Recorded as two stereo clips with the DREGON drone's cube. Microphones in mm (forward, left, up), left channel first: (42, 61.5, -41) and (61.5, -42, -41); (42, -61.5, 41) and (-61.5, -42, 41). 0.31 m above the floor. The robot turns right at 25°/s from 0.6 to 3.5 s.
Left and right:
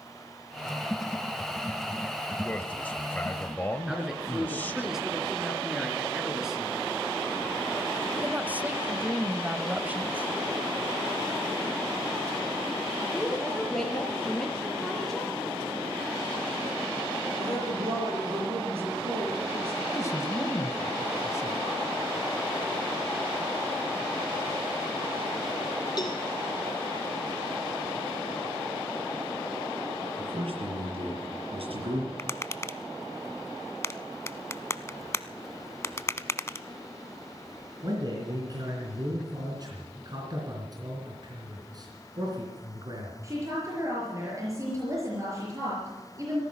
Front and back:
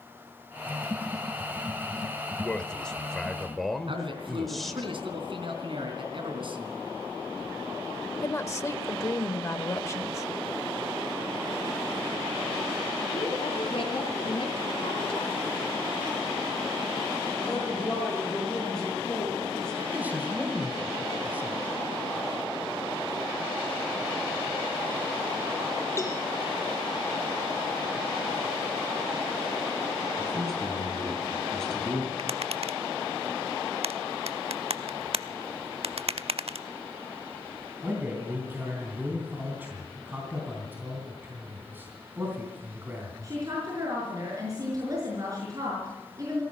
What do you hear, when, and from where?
2.4 s a man speaking: 45° left, 0.9 m; by 4.9 s 75° left, 0.9 m
3.9 s a man speaking: 165° right, 3.5 m
8.1 s a woman speaking: 30° right, 0.9 m
13.1 s a woman speaking: 10° left, 3 m
17.4 s a woman speaking: 90° right, 8 m
19.9 s a man speaking: 110° left, 1.4 m
26.0 s a cowbell: 55° left, 3.5 m
30.2 s a man speaking: 95° right, 6 m
32.2 s tapping: 160° left, 0.5 m
37.8 s a man speaking: 120° right, 3 m
43.2 s a woman speaking: 135° right, 5.5 m